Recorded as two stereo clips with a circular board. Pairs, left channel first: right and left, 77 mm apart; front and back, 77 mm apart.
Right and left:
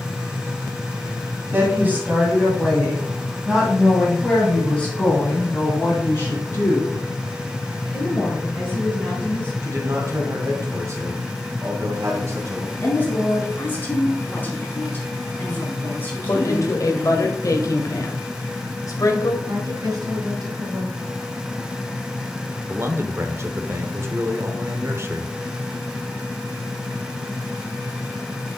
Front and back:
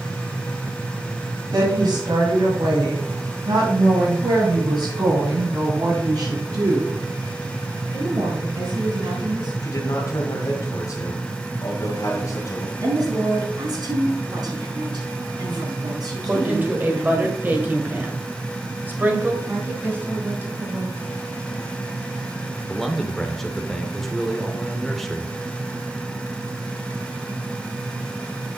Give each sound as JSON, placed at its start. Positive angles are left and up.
{"t": 1.5, "sound": "a woman speaking", "azimuth_deg": 150, "distance_m": 3.0}
{"t": 7.9, "sound": "a woman speaking", "azimuth_deg": -165, "distance_m": 5.0}
{"t": 9.6, "sound": "a man speaking", "azimuth_deg": 45, "distance_m": 1.8}
{"t": 12.8, "sound": "a woman speaking", "azimuth_deg": -155, "distance_m": 4.5}
{"t": 16.3, "sound": "a woman speaking", "azimuth_deg": -120, "distance_m": 2.0}
{"t": 19.5, "sound": "a woman speaking", "azimuth_deg": 120, "distance_m": 4.0}
{"t": 22.7, "sound": "a man speaking", "azimuth_deg": 85, "distance_m": 0.9}